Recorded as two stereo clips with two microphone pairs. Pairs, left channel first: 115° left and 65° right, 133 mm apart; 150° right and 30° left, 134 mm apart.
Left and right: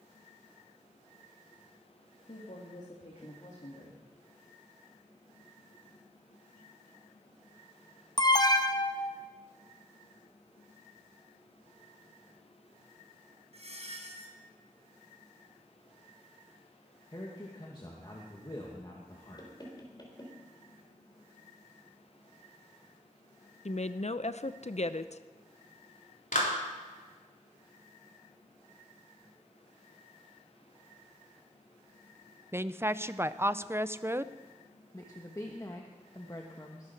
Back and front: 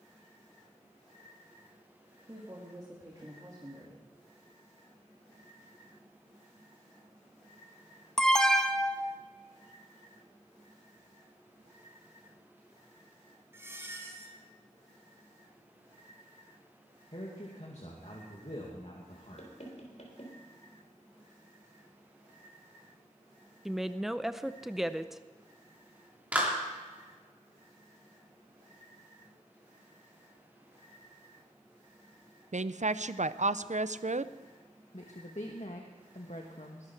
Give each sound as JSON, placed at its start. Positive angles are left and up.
{"t": 2.3, "sound": "a woman speaking", "azimuth_deg": 90, "distance_m": 2.5}
{"t": 8.2, "sound": "an alarm", "azimuth_deg": 125, "distance_m": 1.0}
{"t": 13.5, "sound": "a squeak", "azimuth_deg": -40, "distance_m": 2.5}
{"t": 17.1, "sound": "a man speaking", "azimuth_deg": 175, "distance_m": 2.5}
{"t": 19.4, "sound": "knocking", "azimuth_deg": 175, "distance_m": 3.5}
{"t": 23.6, "sound": "a woman speaking", "azimuth_deg": 115, "distance_m": 0.6}
{"t": 26.3, "sound": "a clap", "azimuth_deg": 105, "distance_m": 3.5}
{"t": 32.5, "sound": "a woman speaking", "azimuth_deg": 10, "distance_m": 0.5}
{"t": 34.9, "sound": "a woman speaking", "azimuth_deg": 180, "distance_m": 1.3}